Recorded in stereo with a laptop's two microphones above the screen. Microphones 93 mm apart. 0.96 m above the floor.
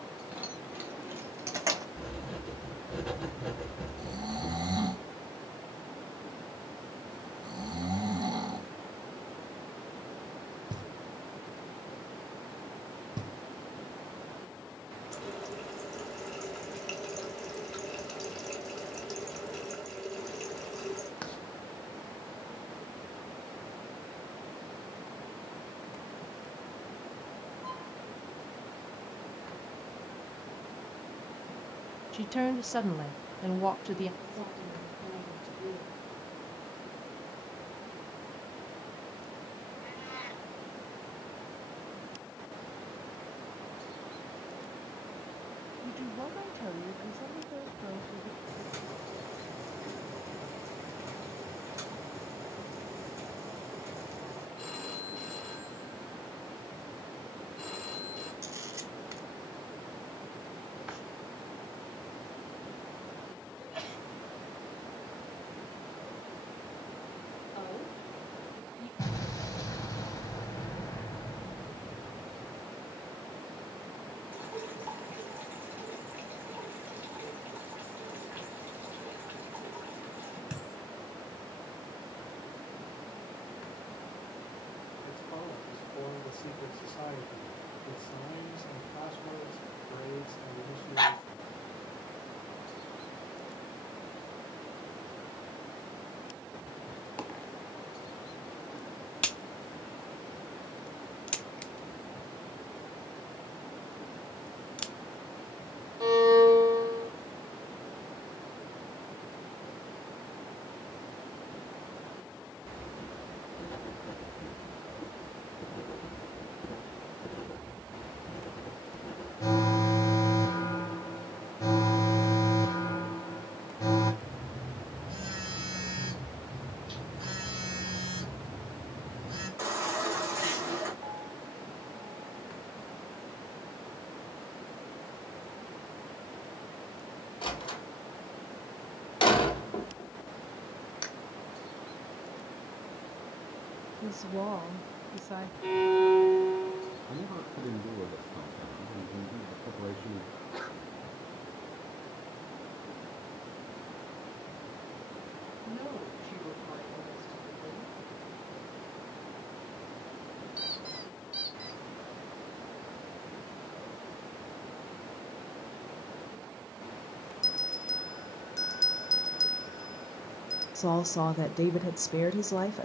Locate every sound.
0.3 s keys jangling: 15° right (ahead or behind), 2.0 m; by 1.9 s 40° right (ahead or behind), 0.9 m
2.0 s writing: 10° right (ahead or behind), 1.3 m
4.0 s snoring: 50° right (ahead or behind), 0.5 m
10.7 s knocking: 50° right (ahead or behind), 0.9 m
15.1 s a running tap: 5° left (ahead or behind), 1.6 m
21.2 s writing: 15° left (ahead or behind), 0.8 m
27.6 s a violin: 15° right (ahead or behind), 3 m
32.1 s a woman speaking: centre (ahead or behind), 0.9 m
34.2 s a woman speaking: 70° right (ahead or behind), 1.9 m
39.8 s a cat meowing: 20° left (ahead or behind), 1.3 m
45.8 s a woman speaking: 25° right (ahead or behind), 0.6 m
48.5 s boiling: 30° right (ahead or behind), 2 m
54.6 s a phone ringing: centre (ahead or behind), 2 m
58.4 s a camera shutter: 35° right (ahead or behind), 0.7 m
60.9 s a drawer: 10° right (ahead or behind), 1.8 m
63.6 s a sneeze: 10° right (ahead or behind), 3.5 m
67.5 s a woman speaking: 80° left, 1.5 m
69.0 s an explosion: 40° left (ahead or behind), 1.1 m
74.3 s dripping: 20° right (ahead or behind), 1.5 m
80.5 s a dropped coin: 10° right (ahead or behind), 4 m
85.0 s a man speaking: 65° left (ahead or behind), 1.7 m
91.0 s a dog barking: 50° left (ahead or behind), 0.6 m
97.2 s a dropped coin: 15° left (ahead or behind), 0.9 m
99.2 s a crack: 10° left (ahead or behind), 0.5 m
106.0 s a violin: 40° right (ahead or behind), 0.6 m
112.7 s writing: 20° left (ahead or behind), 1.1 m
119.4 s an alarm: 40° left (ahead or behind), 0.8 m
124.2 s a phone buzzing: 70° right (ahead or behind), 1.8 m
129.6 s a baby crying: 30° right (ahead or behind), 2.5 m
131.0 s a piano: 65° right (ahead or behind), 2 m
137.4 s a door slam: 65° left (ahead or behind), 1.8 m
144.0 s a woman speaking: 35° right (ahead or behind), 0.9 m
145.6 s a violin: 5° right (ahead or behind), 2 m
147.1 s a man speaking: 60° right (ahead or behind), 0.8 m
150.3 s a sneeze: centre (ahead or behind), 2.0 m
155.6 s a woman speaking: 35° right (ahead or behind), 3 m
160.6 s a squeak: 15° right (ahead or behind), 0.8 m
167.4 s a bell: 40° left (ahead or behind), 0.7 m
170.8 s a woman speaking: 40° left (ahead or behind), 0.5 m